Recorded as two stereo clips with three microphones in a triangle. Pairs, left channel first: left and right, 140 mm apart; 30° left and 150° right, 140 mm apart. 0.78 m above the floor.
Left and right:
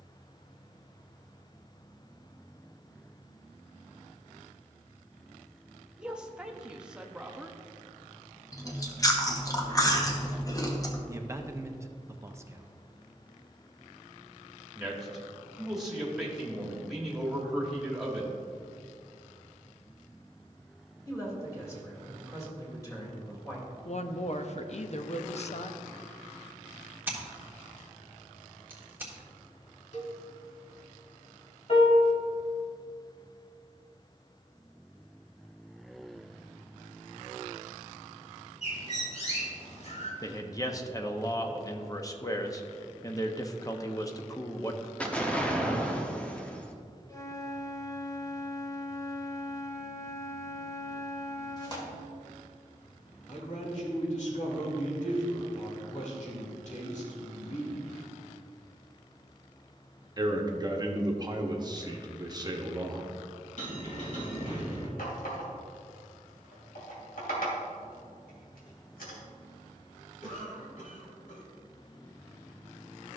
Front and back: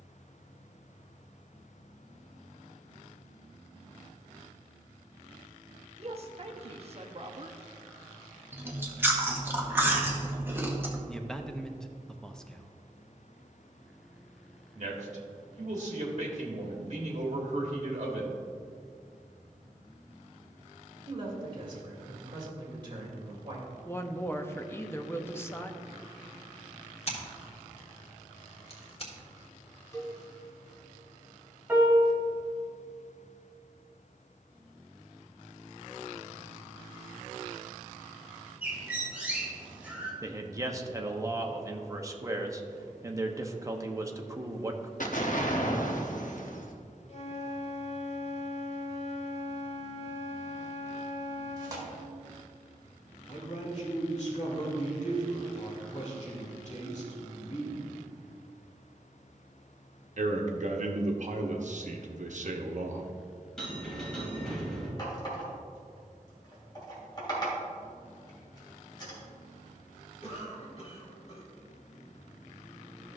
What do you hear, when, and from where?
6.0 s a woman speaking: 175° right, 0.9 m
8.5 s chewing: 145° left, 1.0 m
11.1 s a man speaking: 50° right, 0.6 m
14.8 s a man speaking: straight behind, 1.5 m
21.1 s a man speaking: 155° left, 2.5 m
23.9 s a woman speaking: 95° left, 0.5 m
27.1 s scissors: 15° right, 1.4 m
29.9 s a cowbell: 95° left, 1.0 m
31.7 s a piano: 135° left, 1.4 m
38.6 s a bird: 130° left, 1.9 m
40.2 s a man speaking: 150° left, 0.7 m
45.0 s an explosion: 10° left, 0.8 m
47.1 s a flute: 30° left, 0.9 m
51.6 s tearing paper: 150° left, 1.9 m
53.3 s a man speaking: 60° left, 2.5 m
60.2 s a man speaking: 145° right, 1.0 m
63.6 s a bell: 115° left, 2.5 m
65.0 s a running tap: 90° left, 2.5 m
70.2 s a cough: 70° left, 3 m